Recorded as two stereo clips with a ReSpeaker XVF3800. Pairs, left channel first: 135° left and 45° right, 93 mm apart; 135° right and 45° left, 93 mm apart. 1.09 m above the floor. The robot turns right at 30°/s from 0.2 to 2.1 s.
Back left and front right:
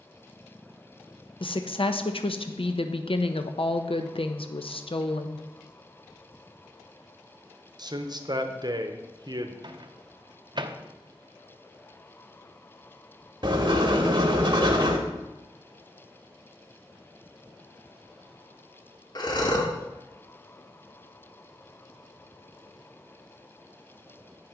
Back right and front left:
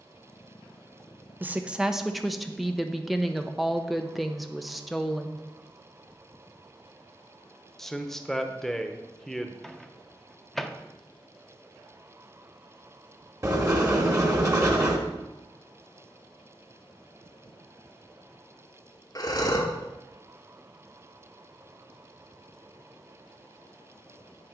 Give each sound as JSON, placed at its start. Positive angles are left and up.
{"t": 1.4, "sound": "a woman speaking", "azimuth_deg": 115, "distance_m": 0.8}
{"t": 7.8, "sound": "a man speaking", "azimuth_deg": -50, "distance_m": 0.9}
{"t": 9.6, "sound": "a microwave", "azimuth_deg": -45, "distance_m": 0.7}
{"t": 13.4, "sound": "writing", "azimuth_deg": -5, "distance_m": 1.4}
{"t": 19.1, "sound": "breathing", "azimuth_deg": 175, "distance_m": 1.4}